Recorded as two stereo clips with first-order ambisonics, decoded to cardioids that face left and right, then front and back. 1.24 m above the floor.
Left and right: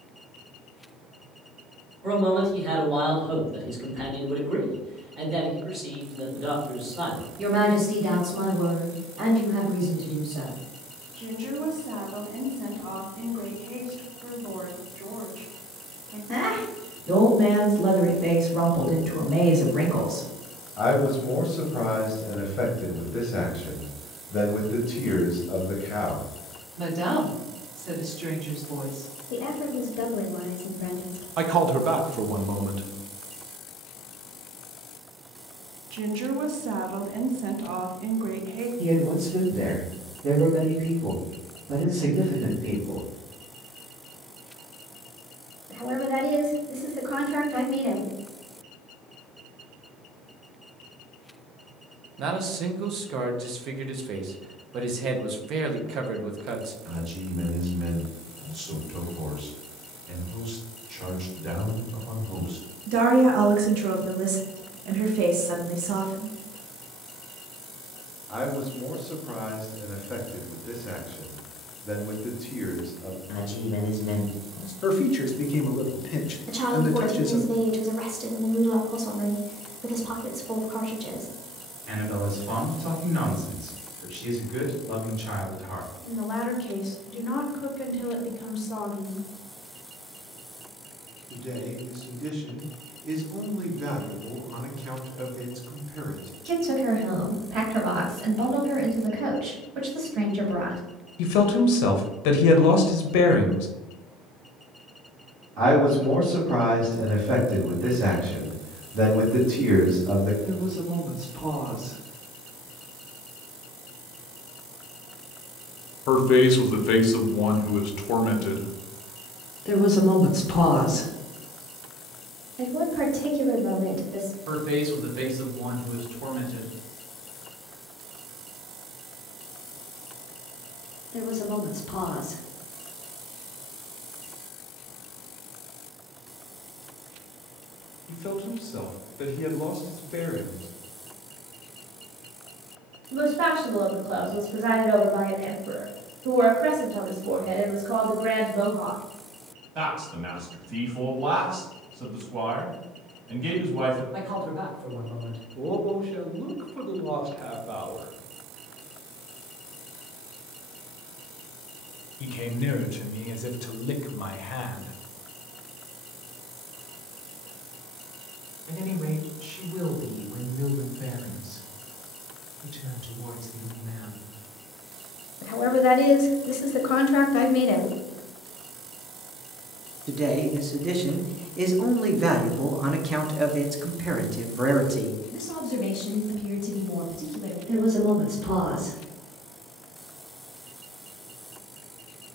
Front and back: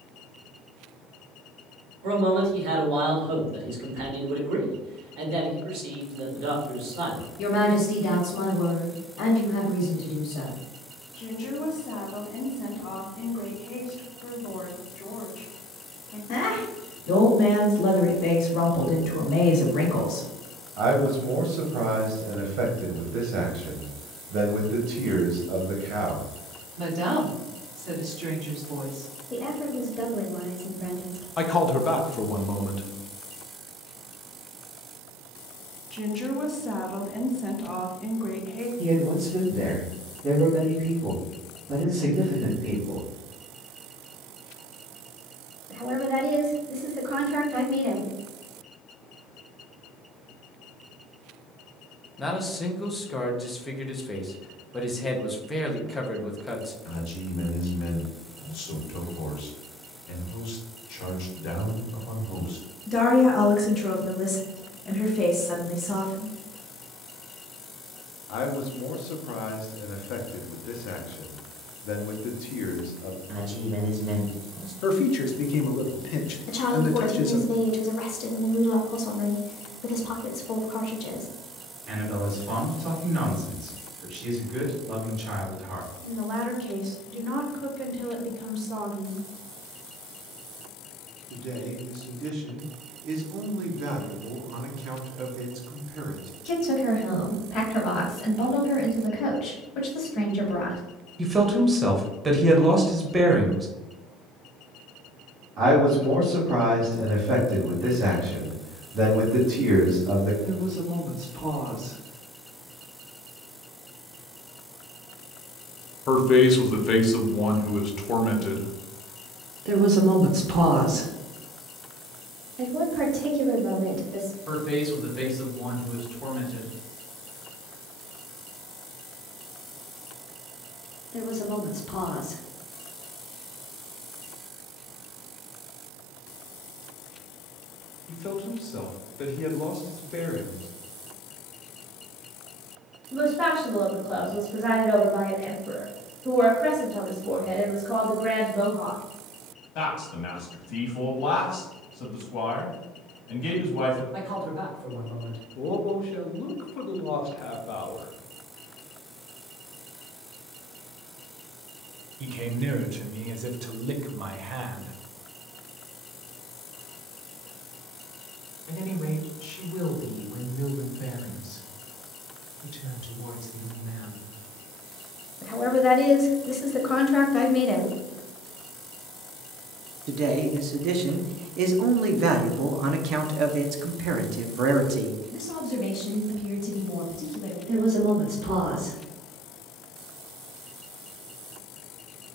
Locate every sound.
2.0 s a man speaking: 155° right, 1.5 m
7.4 s a woman speaking: 25° right, 1.0 m
11.1 s a woman speaking: 50° right, 1.0 m
16.3 s a woman speaking: 15° right, 1.1 m
20.8 s a man speaking: 160° left, 0.7 m
26.8 s a woman speaking: 135° right, 1.9 m
29.3 s a woman speaking: 80° left, 0.6 m
31.4 s a man speaking: 60° right, 0.5 m
35.9 s a woman speaking: 85° right, 0.7 m
38.8 s a man speaking: 125° right, 1.1 m
45.7 s a woman speaking: 135° right, 1.9 m
52.2 s a man speaking: 75° right, 0.5 m
56.9 s a man speaking: 25° right, 1.2 m
62.9 s a woman speaking: 70° right, 0.6 m
68.3 s a man speaking: straight ahead, 0.6 m
73.3 s a man speaking: 120° left, 0.5 m
74.8 s a man speaking: 35° left, 0.6 m
76.5 s a woman speaking: 25° right, 0.8 m
81.9 s a man speaking: 130° right, 1.8 m
86.0 s a woman speaking: 145° left, 0.7 m
91.3 s a man speaking: 150° right, 0.9 m
96.5 s a woman speaking: 45° right, 1.2 m
101.2 s a man speaking: 100° left, 0.5 m
105.6 s a man speaking: 130° right, 1.3 m
110.4 s a woman speaking: 130° right, 1.5 m
116.1 s a man speaking: 55° left, 0.7 m
119.7 s a woman speaking: 155° left, 0.6 m
122.6 s a woman speaking: 125° right, 1.1 m
124.5 s a man speaking: 90° right, 1.1 m
131.1 s a woman speaking: 40° left, 0.7 m
138.1 s a man speaking: 40° left, 0.9 m
143.1 s a woman speaking: 95° right, 0.8 m
149.8 s a man speaking: 30° right, 1.4 m
154.1 s a man speaking: 125° right, 1.8 m
155.6 s a man speaking: 25° right, 0.7 m
162.2 s a man speaking: 130° left, 0.5 m
168.7 s a woman speaking: 30° right, 1.2 m
175.4 s a woman speaking: 75° left, 0.7 m
180.1 s a man speaking: 155° right, 0.5 m
185.3 s a woman speaking: 45° left, 1.1 m
187.7 s a woman speaking: 160° right, 1.5 m